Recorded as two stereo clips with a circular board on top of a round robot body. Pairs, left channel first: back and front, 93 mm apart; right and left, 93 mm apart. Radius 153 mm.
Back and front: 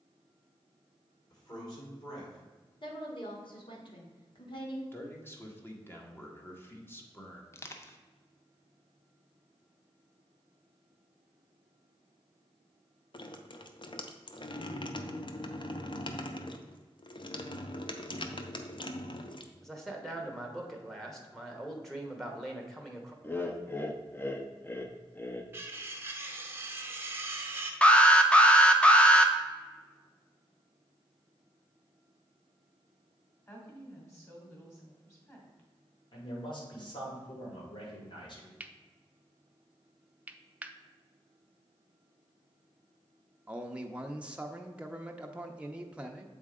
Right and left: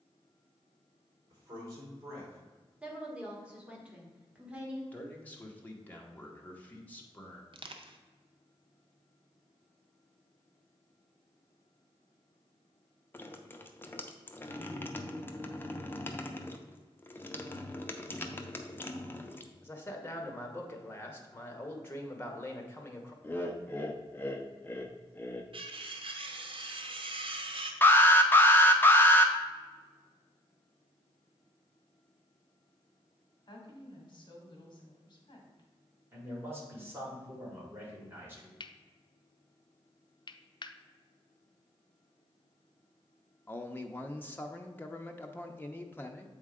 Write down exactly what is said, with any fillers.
Frozen bread. Several of the officers went to him, complaining. Darting swiftly downward, her feet spurned. As I sat down to my book at last, my old dream about Lena coming across... How can you have so little self-respect? And there must be some form of recognizing. Only one sovereign government upon any planet?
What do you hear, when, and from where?
1.3 s a man speaking: 135° left, 3 m; by 2.7 s 150° left, 3 m
2.8 s a woman speaking: 165° left, 1.9 m
4.9 s a man speaking: 145° right, 1.4 m
7.5 s crushing: 120° left, 0.6 m
13.1 s dripping: 155° right, 0.7 m
19.6 s a man speaking: 100° right, 1.3 m
23.2 s laughter: 135° right, 0.7 m
25.5 s cutlery clinking: 65° left, 0.9 m
27.8 s an alarm: 120° right, 0.9 m
33.5 s a woman speaking: 125° right, 2.5 m
36.1 s a man speaking: 155° left, 2.5 m
38.6 s cutlery clinking: 70° right, 0.6 m
43.5 s a man speaking: 55° right, 0.7 m